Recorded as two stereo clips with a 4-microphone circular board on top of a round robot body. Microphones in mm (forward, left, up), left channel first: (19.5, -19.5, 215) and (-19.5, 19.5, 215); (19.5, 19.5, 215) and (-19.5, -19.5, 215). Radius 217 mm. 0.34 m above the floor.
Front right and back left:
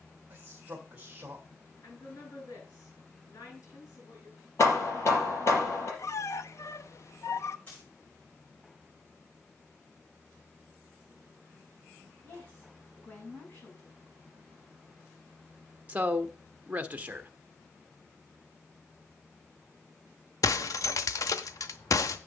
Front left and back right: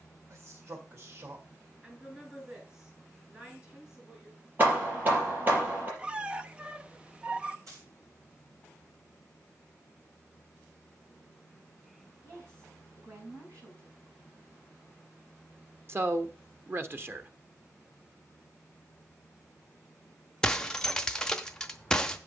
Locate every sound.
0.3 s a man speaking: 160° right, 2.5 m
1.8 s a woman speaking: 65° right, 6.5 m
4.6 s hammering: 80° right, 5 m
6.0 s a squeak: 65° right, 0.9 m
7.7 s a dropped coin: 105° right, 6.5 m
12.2 s a woman speaking: 100° right, 5.5 m
15.9 s a man speaking: 165° right, 1.1 m
20.4 s breaking glass: 35° right, 0.9 m